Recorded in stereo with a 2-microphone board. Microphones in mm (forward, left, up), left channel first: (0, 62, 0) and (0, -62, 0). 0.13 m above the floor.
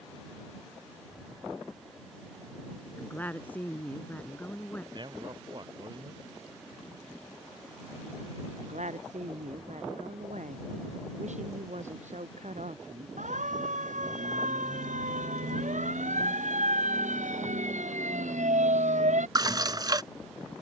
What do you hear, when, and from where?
3.0 s a woman speaking: 15° left (ahead or behind)
4.9 s a man speaking: 35° right (ahead or behind)
8.6 s a woman speaking: 70° right (ahead or behind)
13.2 s a siren: 80° right; by 19.2 s 75° right (ahead or behind)
19.4 s dishes clattering: 35° right (ahead or behind)